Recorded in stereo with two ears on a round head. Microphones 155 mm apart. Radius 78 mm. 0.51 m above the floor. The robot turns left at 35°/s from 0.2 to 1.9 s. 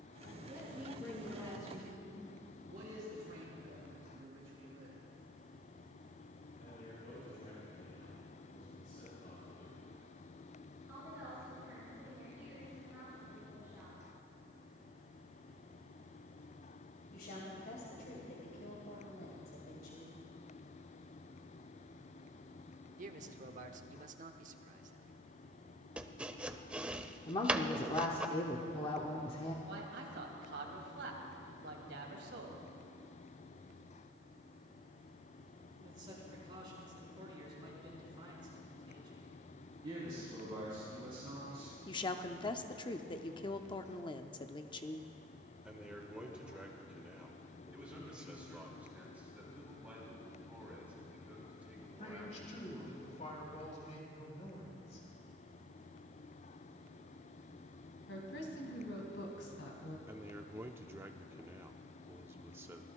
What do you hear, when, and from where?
0.5 s a woman speaking: 165° right, 7 m; by 2.2 s 145° left, 7 m
2.7 s a man speaking: 45° right (ahead or behind), 5 m
6.6 s a man speaking: 55° left (ahead or behind), 4.5 m
10.9 s a woman speaking: 15° right (ahead or behind), 6.5 m
17.1 s a woman speaking: 55° left (ahead or behind), 2.5 m
23.0 s a man speaking: 45° right (ahead or behind), 1.0 m
26.0 s chopping: 5° right (ahead or behind), 0.5 m
27.3 s a woman speaking: 30° left (ahead or behind), 1.2 m
29.6 s a man speaking: 70° right (ahead or behind), 2.5 m
35.8 s a man speaking: 25° right (ahead or behind), 5 m
39.8 s a man speaking: 30° right (ahead or behind), 4 m
41.9 s a woman speaking: 25° left (ahead or behind), 0.7 m
45.6 s a man speaking: 5° right (ahead or behind), 2 m
47.7 s a man speaking: 10° right (ahead or behind), 3.5 m
52.0 s a man speaking: 40° left (ahead or behind), 3.5 m
58.1 s a woman speaking: 75° left (ahead or behind), 3 m
60.1 s a man speaking: 15° right (ahead or behind), 0.7 m